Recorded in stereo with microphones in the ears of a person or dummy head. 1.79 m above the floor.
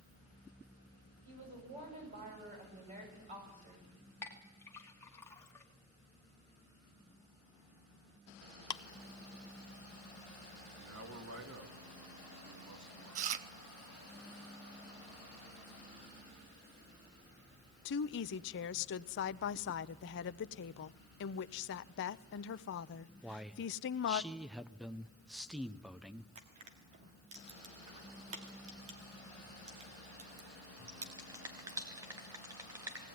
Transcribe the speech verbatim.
He was a warm admirer of the American officers. Now we're right up. Two easy chairs stood side by side at the head of the table, in which sat Beth and her father, Why, feasting mud. She had been steamboating.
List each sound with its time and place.
1.2 s a woman speaking: 45° right (ahead or behind), 9 m
4.2 s a clink: 10° left (ahead or behind), 2.5 m
8.7 s ticking: 30° left (ahead or behind), 0.6 m
10.8 s a man speaking: 80° right, 3 m
13.2 s chewing: 45° right (ahead or behind), 0.7 m
17.9 s a woman speaking: 65° left (ahead or behind), 0.8 m
23.2 s a man speaking: 5° right (ahead or behind), 0.7 m
26.4 s crushing: 40° right (ahead or behind), 2 m
31.2 s a finger snap: 20° right (ahead or behind), 2.5 m